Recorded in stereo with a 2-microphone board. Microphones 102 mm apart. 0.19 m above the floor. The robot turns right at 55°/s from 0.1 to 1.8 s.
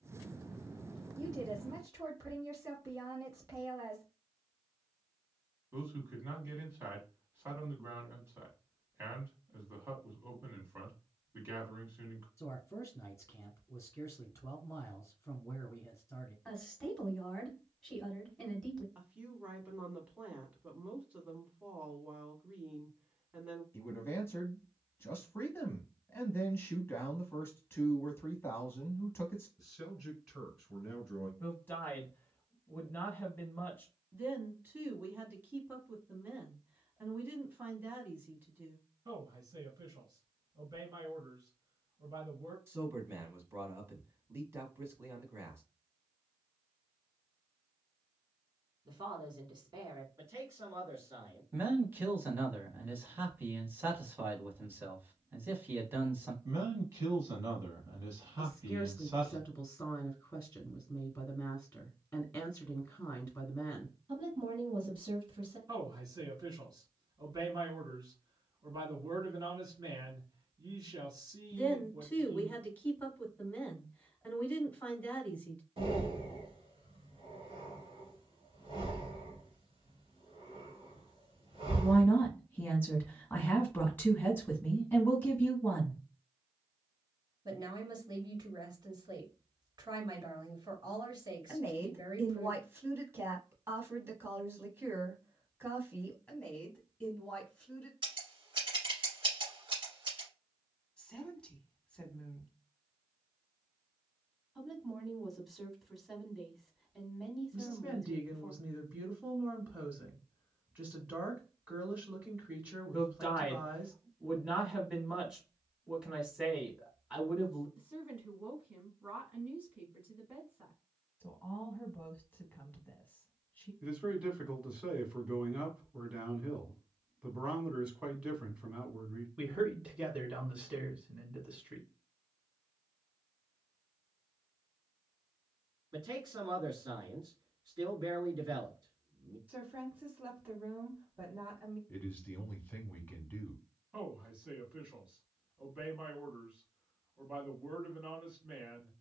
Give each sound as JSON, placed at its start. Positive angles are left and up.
{"t": 1.2, "sound": "a woman speaking", "azimuth_deg": -110, "distance_m": 1.3}
{"t": 5.7, "sound": "a man speaking", "side_deg": -25, "distance_m": 1.6}
{"t": 12.4, "sound": "a man speaking", "side_deg": 30, "distance_m": 1.4}
{"t": 16.4, "sound": "a woman speaking", "side_deg": 5, "distance_m": 1.6}
{"t": 18.9, "sound": "a woman speaking", "side_deg": -15, "distance_m": 1.2}
{"t": 23.7, "sound": "a man speaking", "side_deg": 25, "distance_m": 1.1}
{"t": 29.6, "sound": "a man speaking", "side_deg": 5, "distance_m": 1.6}
{"t": 31.4, "sound": "a man speaking", "side_deg": 20, "distance_m": 1.1}
{"t": 34.1, "sound": "a woman speaking", "side_deg": -20, "distance_m": 1.2}
{"t": 39.0, "sound": "a man speaking", "side_deg": -40, "distance_m": 2.0}
{"t": 42.7, "sound": "a man speaking", "side_deg": -25, "distance_m": 1.0}
{"t": 48.9, "sound": "a woman speaking", "side_deg": -50, "distance_m": 1.7}
{"t": 50.2, "sound": "a man speaking", "side_deg": -30, "distance_m": 2.0}
{"t": 51.5, "sound": "a man speaking", "side_deg": -20, "distance_m": 1.0}
{"t": 56.5, "sound": "a man speaking", "side_deg": -30, "distance_m": 1.2}
{"t": 58.4, "sound": "a woman speaking", "side_deg": 20, "distance_m": 1.3}
{"t": 64.1, "sound": "a woman speaking", "side_deg": -50, "distance_m": 2.0}
{"t": 65.7, "sound": "a man speaking", "side_deg": -40, "distance_m": 2.0}
{"t": 71.5, "sound": "a woman speaking", "side_deg": 15, "distance_m": 1.4}
{"t": 75.8, "sound": "breathing", "side_deg": -65, "distance_m": 1.7}
{"t": 81.7, "sound": "a woman speaking", "side_deg": 20, "distance_m": 1.6}
{"t": 87.5, "sound": "a woman speaking", "side_deg": -45, "distance_m": 2.0}
{"t": 91.5, "sound": "a woman speaking", "side_deg": -25, "distance_m": 1.0}
{"t": 96.3, "sound": "a woman speaking", "side_deg": 10, "distance_m": 1.5}
{"t": 98.0, "sound": "scissors", "side_deg": -55, "distance_m": 1.6}
{"t": 101.0, "sound": "a woman speaking", "side_deg": 10, "distance_m": 1.1}
{"t": 104.5, "sound": "a woman speaking", "side_deg": 0, "distance_m": 1.2}
{"t": 107.5, "sound": "a woman speaking", "side_deg": -15, "distance_m": 1.4}
{"t": 112.9, "sound": "a man speaking", "side_deg": -5, "distance_m": 1.4}
{"t": 117.8, "sound": "a woman speaking", "side_deg": -15, "distance_m": 1.7}
{"t": 121.2, "sound": "a woman speaking", "side_deg": 20, "distance_m": 1.1}
{"t": 123.8, "sound": "a man speaking", "side_deg": -10, "distance_m": 1.3}
{"t": 129.4, "sound": "a man speaking", "side_deg": -15, "distance_m": 1.6}
{"t": 135.9, "sound": "a man speaking", "side_deg": -45, "distance_m": 2.0}
{"t": 139.5, "sound": "a woman speaking", "side_deg": -15, "distance_m": 1.5}
{"t": 141.9, "sound": "a man speaking", "side_deg": 20, "distance_m": 1.2}
{"t": 143.9, "sound": "a man speaking", "side_deg": -10, "distance_m": 1.2}